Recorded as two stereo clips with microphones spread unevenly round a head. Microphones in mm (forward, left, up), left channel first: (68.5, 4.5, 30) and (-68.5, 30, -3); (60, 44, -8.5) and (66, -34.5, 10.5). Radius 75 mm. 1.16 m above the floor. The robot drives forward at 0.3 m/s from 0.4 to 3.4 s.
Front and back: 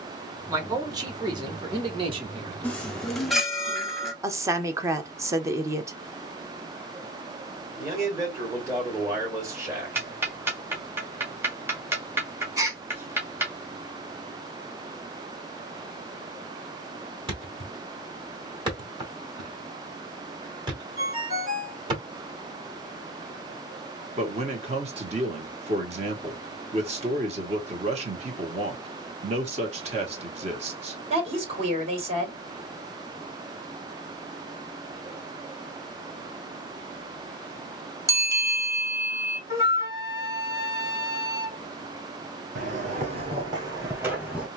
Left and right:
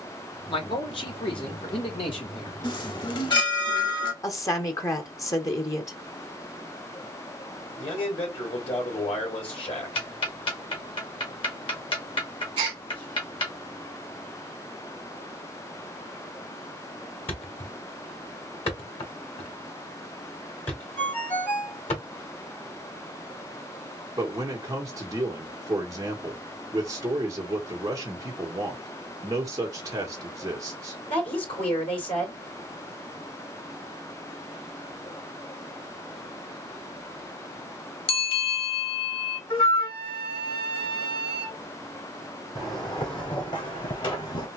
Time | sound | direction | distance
0.5 | a man speaking | 105° left | 1.7 m
2.6 | a chime | 65° left | 1.2 m
4.2 | a woman speaking | 115° left | 0.9 m
7.8 | a man speaking | 100° left | 2 m
9.9 | ticking | 95° left | 1.2 m
12.6 | a gasp | 125° right | 1.3 m
17.3 | a thud | 110° left | 2.5 m
21.0 | a ringtone | 115° left | 2.5 m
24.2 | a man speaking | 155° right | 1.4 m
31.1 | a woman speaking | 120° left | 2.5 m
38.1 | a bell | 100° left | 1.0 m
39.5 | a flute | 95° left | 1.7 m
42.5 | footsteps | 145° left | 1.6 m